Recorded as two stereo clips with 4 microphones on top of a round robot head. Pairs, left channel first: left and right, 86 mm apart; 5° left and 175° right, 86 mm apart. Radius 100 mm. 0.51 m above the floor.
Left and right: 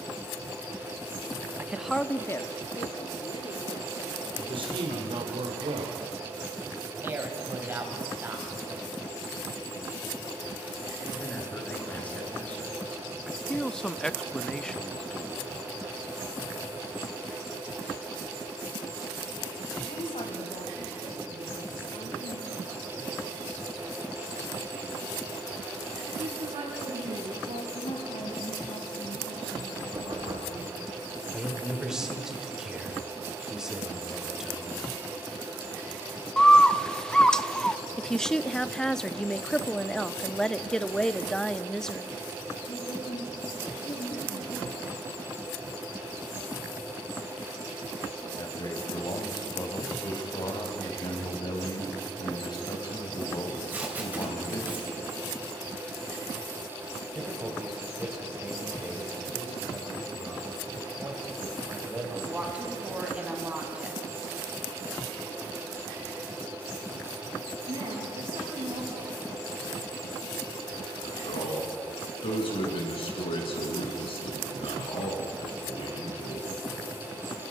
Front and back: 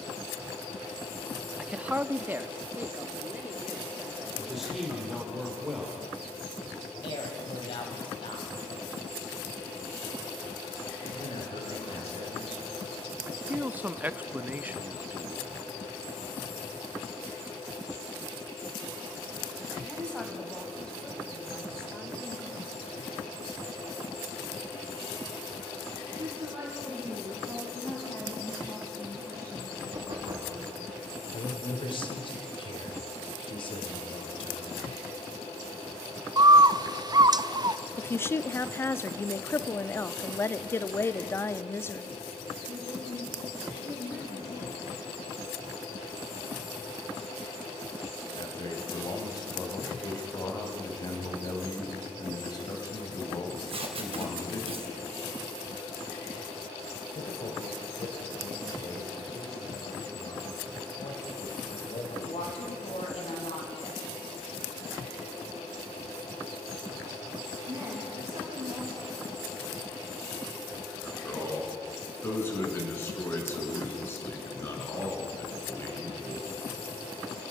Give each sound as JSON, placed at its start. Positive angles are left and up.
{"t": 1.6, "sound": "a man speaking", "azimuth_deg": -105, "distance_m": 0.6}
{"t": 4.4, "sound": "a man speaking", "azimuth_deg": -85, "distance_m": 2.5}
{"t": 7.0, "sound": "a man speaking", "azimuth_deg": -25, "distance_m": 4.0}
{"t": 11.0, "sound": "a man speaking", "azimuth_deg": 15, "distance_m": 8.5}
{"t": 13.3, "sound": "a man speaking", "azimuth_deg": 160, "distance_m": 0.7}
{"t": 19.8, "sound": "a woman speaking", "azimuth_deg": 85, "distance_m": 3.5}
{"t": 26.1, "sound": "a woman speaking", "azimuth_deg": -100, "distance_m": 7.5}
{"t": 27.7, "sound": "a woman speaking", "azimuth_deg": 70, "distance_m": 3.5}
{"t": 29.9, "sound": "knocking", "azimuth_deg": -125, "distance_m": 4.5}
{"t": 31.3, "sound": "a man speaking", "azimuth_deg": -5, "distance_m": 2.5}
{"t": 36.4, "sound": "a bird", "azimuth_deg": 170, "distance_m": 0.7}
{"t": 38.0, "sound": "a woman speaking", "azimuth_deg": 15, "distance_m": 0.8}
{"t": 42.7, "sound": "a woman speaking", "azimuth_deg": 55, "distance_m": 6.5}
{"t": 48.4, "sound": "a man speaking", "azimuth_deg": 50, "distance_m": 3.5}
{"t": 53.7, "sound": "tape being pulled", "azimuth_deg": -165, "distance_m": 3.5}
{"t": 57.1, "sound": "a man speaking", "azimuth_deg": -25, "distance_m": 3.5}
{"t": 62.2, "sound": "a woman speaking", "azimuth_deg": -15, "distance_m": 4.5}
{"t": 67.7, "sound": "a woman speaking", "azimuth_deg": -120, "distance_m": 8.0}
{"t": 71.0, "sound": "a man speaking", "azimuth_deg": 70, "distance_m": 6.0}